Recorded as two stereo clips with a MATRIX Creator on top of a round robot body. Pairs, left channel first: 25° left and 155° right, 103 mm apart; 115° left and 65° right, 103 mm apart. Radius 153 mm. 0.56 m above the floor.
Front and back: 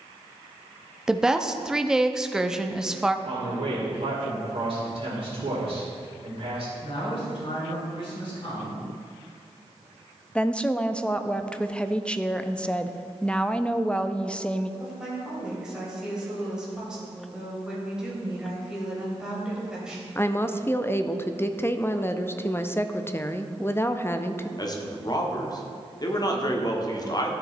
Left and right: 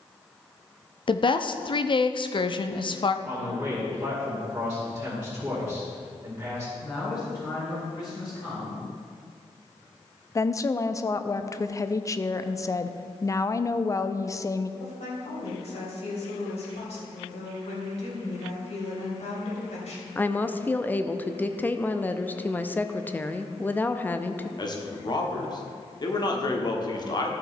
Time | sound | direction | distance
1.1 | a woman speaking | 120° left | 0.8 m
3.2 | a man speaking | 145° right | 2.5 m
6.8 | a man speaking | 60° left | 3.5 m
10.3 | a woman speaking | 95° left | 0.7 m
14.8 | a woman speaking | 120° left | 3.5 m
20.1 | a woman speaking | 60° left | 0.7 m
24.6 | a man speaking | 70° left | 1.5 m